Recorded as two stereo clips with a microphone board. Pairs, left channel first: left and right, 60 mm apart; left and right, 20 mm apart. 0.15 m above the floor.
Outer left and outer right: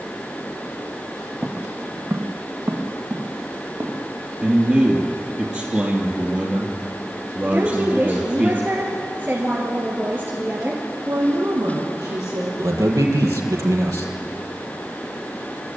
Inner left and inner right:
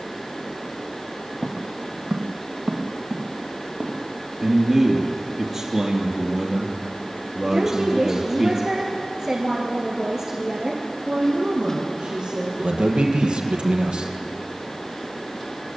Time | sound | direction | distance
1.4 | footsteps | 20° right (ahead or behind) | 1.0 m
4.4 | a man speaking | 35° right (ahead or behind) | 2.5 m
7.5 | a woman speaking | 30° right (ahead or behind) | 2.5 m
11.1 | a woman speaking | 70° right (ahead or behind) | 4.5 m
12.6 | a man speaking | 65° right (ahead or behind) | 3.5 m